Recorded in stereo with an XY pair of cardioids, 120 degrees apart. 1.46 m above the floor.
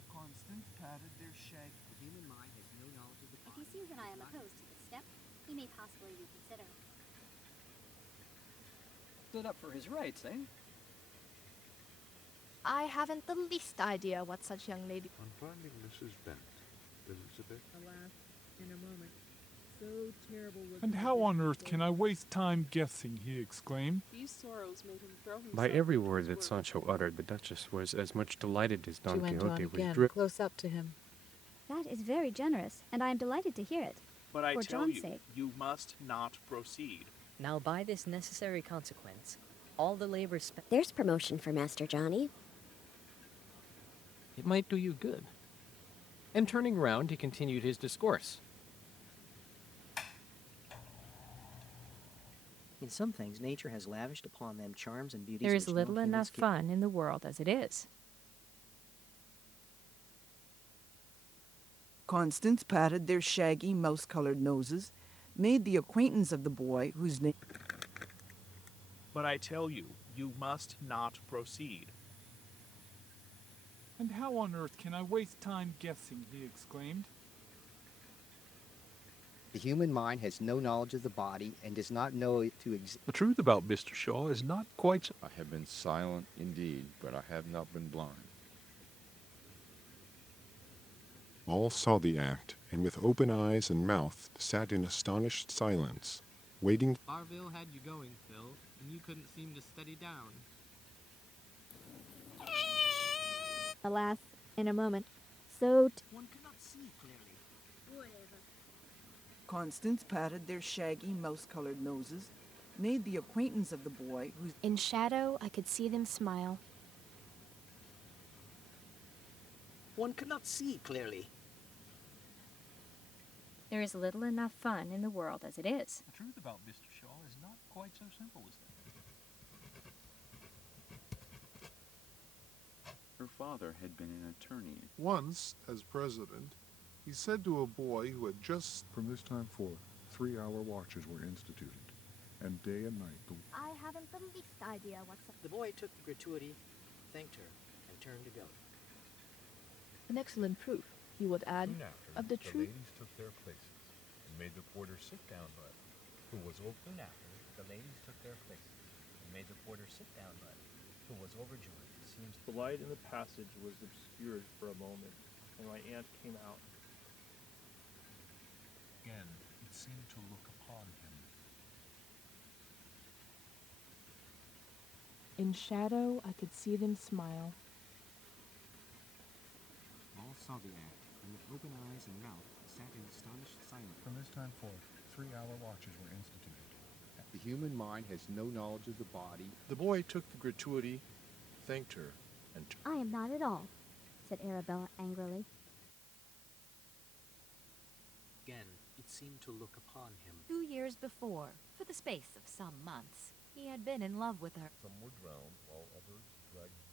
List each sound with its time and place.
0.1 s a woman speaking: 5° left
1.9 s a man speaking: 65° left
3.5 s a woman speaking: 15° right
9.3 s a man speaking: 50° left
12.6 s a woman speaking: 30° left
15.2 s a man speaking: 65° left
17.7 s a woman speaking: 35° left
20.8 s a man speaking: straight ahead
24.1 s a woman speaking: 45° left
25.5 s a man speaking: 45° right
29.1 s a woman speaking: 50° left
31.7 s a woman speaking: 5° left
34.3 s a woman speaking: 60° left
37.4 s a man speaking: 70° right
40.7 s a woman speaking: 45° left
44.4 s a man speaking: 50° left
50.0 s a sliding door: 40° left
52.8 s a man speaking: 15° left
55.4 s a woman speaking: 55° right
62.1 s a woman speaking: 20° right
67.4 s crumpling: 25° left
69.1 s a woman speaking: 20° left
74.0 s a man speaking: 50° right
79.5 s a man speaking: 40° left
83.1 s a man speaking: 10° right
85.2 s a man speaking: 50° right
91.5 s a man speaking: straight ahead
97.1 s a man speaking: 5° left
101.7 s a cat meowing: 40° left
103.8 s a woman speaking: 5° left
106.1 s a man speaking: 50° left
107.9 s a woman speaking: 50° left
109.5 s a woman speaking: straight ahead
114.6 s a woman speaking: 55° right
120.0 s a man speaking: 50° left
123.7 s a woman speaking: 20° left
126.1 s a man speaking: 50° left
128.7 s writing: 25° left
133.2 s a man speaking: 60° left
135.0 s a man speaking: 60° right
138.9 s a man speaking: 50° left
143.5 s a woman speaking: 25° left
145.4 s a man speaking: 55° left
150.1 s a woman speaking: 60° left
151.7 s a man speaking: 40° left
156.8 s a man speaking: 5° right
162.5 s a man speaking: 45° left
169.0 s a man speaking: 25° left
175.4 s a woman speaking: 40° left
180.1 s a man speaking: 5° left
184.1 s a man speaking: 25° left
187.3 s a man speaking: 20° right
189.7 s a man speaking: 55° right
192.8 s a woman speaking: 15° left
198.5 s a man speaking: 10° left
200.5 s a woman speaking: 35° right
204.8 s a man speaking: 10° right